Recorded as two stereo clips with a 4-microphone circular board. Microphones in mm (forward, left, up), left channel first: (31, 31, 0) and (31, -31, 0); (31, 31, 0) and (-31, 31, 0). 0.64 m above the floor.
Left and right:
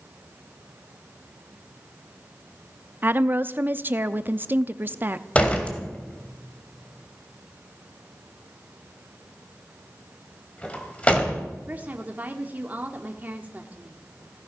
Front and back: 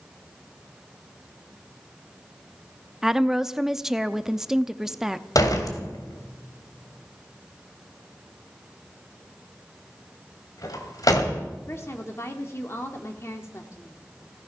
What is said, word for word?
Adam rose from his chair with instinctive respect. First, I will divide with you all that my parents left me.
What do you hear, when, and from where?
3.0 s a woman speaking: 105° right, 0.6 m
5.3 s a door slam: 20° left, 2.5 m
11.7 s a woman speaking: 35° right, 1.5 m